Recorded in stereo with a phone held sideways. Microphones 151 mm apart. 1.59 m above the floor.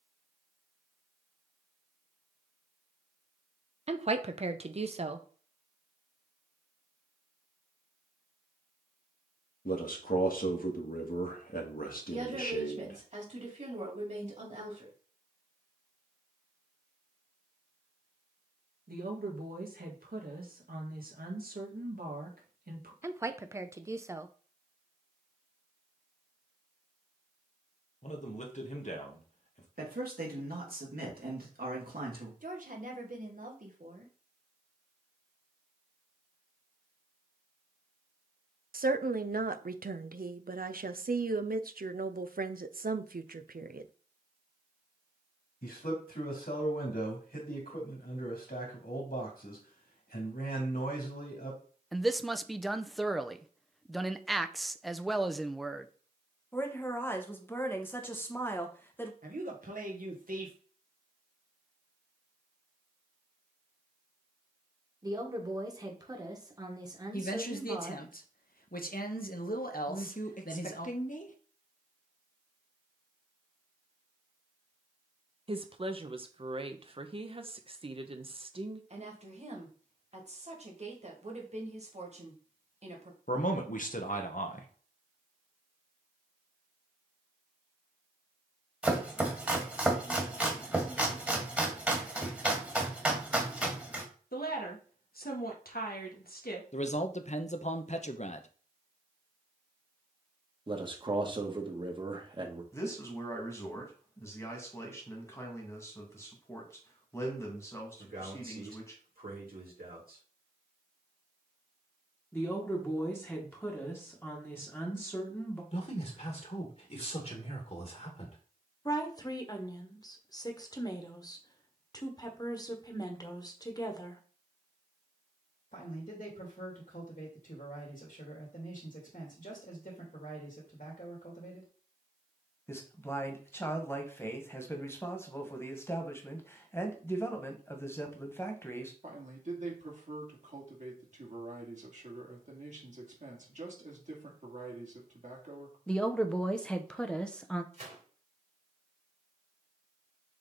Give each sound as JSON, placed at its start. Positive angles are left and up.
{"t": 3.9, "sound": "a woman speaking", "side_deg": -45, "distance_m": 0.7}
{"t": 9.7, "sound": "a man speaking", "side_deg": 70, "distance_m": 1.5}
{"t": 12.1, "sound": "a woman speaking", "side_deg": -55, "distance_m": 3.5}
{"t": 18.9, "sound": "a woman speaking", "side_deg": -80, "distance_m": 1.9}
{"t": 23.0, "sound": "a woman speaking", "side_deg": -20, "distance_m": 0.5}
{"t": 28.0, "sound": "a man speaking", "side_deg": 55, "distance_m": 1.4}
{"t": 29.8, "sound": "a man speaking", "side_deg": -85, "distance_m": 2.5}
{"t": 32.4, "sound": "a woman speaking", "side_deg": -65, "distance_m": 1.4}
{"t": 38.7, "sound": "a woman speaking", "side_deg": -75, "distance_m": 0.6}
{"t": 45.6, "sound": "a man speaking", "side_deg": 80, "distance_m": 3.0}
{"t": 51.9, "sound": "a man speaking", "side_deg": 0, "distance_m": 0.5}
{"t": 56.5, "sound": "a woman speaking", "side_deg": 15, "distance_m": 1.1}
{"t": 59.2, "sound": "a man speaking", "side_deg": -65, "distance_m": 1.5}
{"t": 65.0, "sound": "a woman speaking", "side_deg": -25, "distance_m": 1.5}
{"t": 67.1, "sound": "a man speaking", "side_deg": 75, "distance_m": 1.0}
{"t": 69.9, "sound": "a woman speaking", "side_deg": 60, "distance_m": 1.2}
{"t": 75.5, "sound": "a woman speaking", "side_deg": -40, "distance_m": 0.8}
{"t": 78.9, "sound": "a woman speaking", "side_deg": -50, "distance_m": 1.7}
{"t": 83.3, "sound": "a man speaking", "side_deg": 65, "distance_m": 1.2}
{"t": 88.8, "sound": "chopping", "side_deg": -10, "distance_m": 1.7}
{"t": 94.3, "sound": "a woman speaking", "side_deg": 90, "distance_m": 1.5}
{"t": 96.7, "sound": "a man speaking", "side_deg": 50, "distance_m": 0.7}
{"t": 100.7, "sound": "a man speaking", "side_deg": -35, "distance_m": 1.4}
{"t": 102.7, "sound": "a man speaking", "side_deg": 20, "distance_m": 2.0}
{"t": 108.0, "sound": "a man speaking", "side_deg": -85, "distance_m": 3.0}
{"t": 112.3, "sound": "a woman speaking", "side_deg": 15, "distance_m": 1.6}
{"t": 115.7, "sound": "a man speaking", "side_deg": 45, "distance_m": 1.4}
{"t": 118.8, "sound": "a woman speaking", "side_deg": 25, "distance_m": 1.2}
{"t": 125.7, "sound": "a man speaking", "side_deg": 60, "distance_m": 2.5}
{"t": 132.7, "sound": "a man speaking", "side_deg": 15, "distance_m": 1.4}
{"t": 139.0, "sound": "a man speaking", "side_deg": -55, "distance_m": 2.5}
{"t": 145.9, "sound": "a woman speaking", "side_deg": 5, "distance_m": 0.8}
{"t": 147.7, "sound": "a gunshot", "side_deg": -55, "distance_m": 3.5}